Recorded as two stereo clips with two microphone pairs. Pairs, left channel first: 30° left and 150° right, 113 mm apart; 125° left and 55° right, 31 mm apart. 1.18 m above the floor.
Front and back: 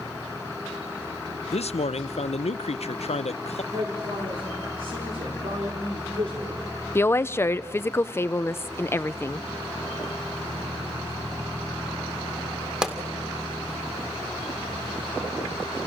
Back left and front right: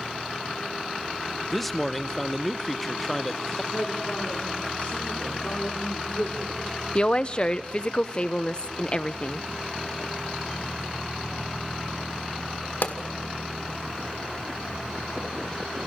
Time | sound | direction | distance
1.5 | a man speaking | 40° left | 0.7 m
3.7 | a man speaking | 175° left | 4.5 m
7.0 | a woman speaking | 85° left | 0.7 m
12.8 | a pop | 130° left | 2 m